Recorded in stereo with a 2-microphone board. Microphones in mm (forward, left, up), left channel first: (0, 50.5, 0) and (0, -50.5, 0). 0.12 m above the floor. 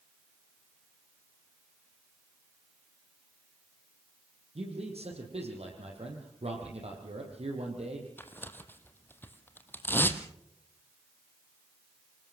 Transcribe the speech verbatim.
You lead such a busy life, my friend, romping about Europe here one day,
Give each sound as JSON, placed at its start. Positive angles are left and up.
{"t": 4.5, "sound": "a man speaking", "side_deg": -70, "distance_m": 5.5}
{"t": 8.2, "sound": "tearing paper", "side_deg": 20, "distance_m": 1.5}